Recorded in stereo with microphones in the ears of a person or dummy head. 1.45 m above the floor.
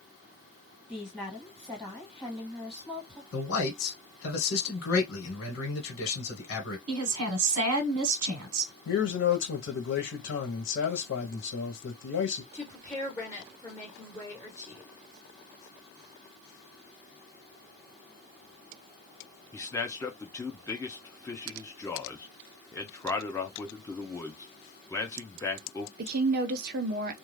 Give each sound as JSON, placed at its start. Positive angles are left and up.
{"t": 0.9, "sound": "a woman speaking", "side_deg": 0, "distance_m": 1.5}
{"t": 3.3, "sound": "a man speaking", "side_deg": 80, "distance_m": 1.4}
{"t": 6.9, "sound": "a woman speaking", "side_deg": -75, "distance_m": 1.3}
{"t": 8.8, "sound": "a man speaking", "side_deg": 65, "distance_m": 1.0}
{"t": 12.5, "sound": "a woman speaking", "side_deg": 5, "distance_m": 1.2}
{"t": 19.5, "sound": "a man speaking", "side_deg": 10, "distance_m": 0.6}
{"t": 26.0, "sound": "a woman speaking", "side_deg": -55, "distance_m": 0.7}